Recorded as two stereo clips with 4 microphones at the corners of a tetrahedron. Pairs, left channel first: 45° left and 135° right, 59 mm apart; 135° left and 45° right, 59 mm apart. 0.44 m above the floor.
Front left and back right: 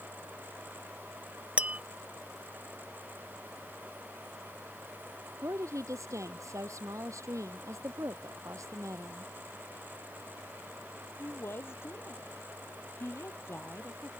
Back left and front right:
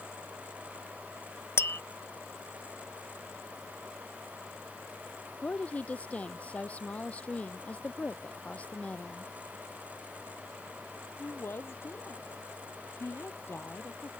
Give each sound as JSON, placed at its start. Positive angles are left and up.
{"t": 1.6, "sound": "tapping", "azimuth_deg": 165}
{"t": 5.4, "sound": "a woman speaking", "azimuth_deg": -160}
{"t": 11.2, "sound": "a woman speaking", "azimuth_deg": 90}